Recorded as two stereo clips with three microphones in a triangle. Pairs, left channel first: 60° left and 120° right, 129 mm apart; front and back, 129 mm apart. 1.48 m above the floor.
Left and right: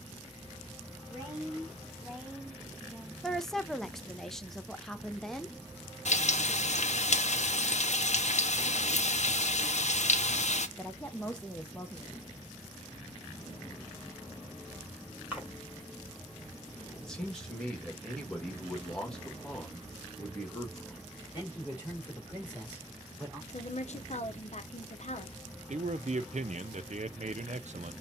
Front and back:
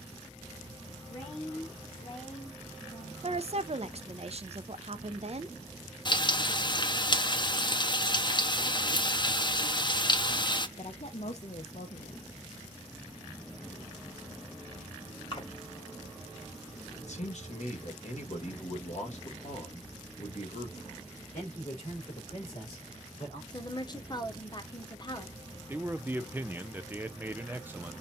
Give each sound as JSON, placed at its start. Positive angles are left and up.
{"t": 1.1, "sound": "a woman speaking", "azimuth_deg": -55, "distance_m": 1.5}
{"t": 3.2, "sound": "a woman speaking", "azimuth_deg": 150, "distance_m": 0.5}
{"t": 6.0, "sound": "frying", "azimuth_deg": 50, "distance_m": 0.5}
{"t": 10.8, "sound": "a woman speaking", "azimuth_deg": -20, "distance_m": 0.7}
{"t": 15.3, "sound": "a splash", "azimuth_deg": -45, "distance_m": 1.8}
{"t": 17.0, "sound": "a man speaking", "azimuth_deg": -25, "distance_m": 1.6}
{"t": 21.3, "sound": "a man speaking", "azimuth_deg": -40, "distance_m": 3.0}
{"t": 23.5, "sound": "a woman speaking", "azimuth_deg": 50, "distance_m": 0.7}
{"t": 25.7, "sound": "a man speaking", "azimuth_deg": -110, "distance_m": 0.5}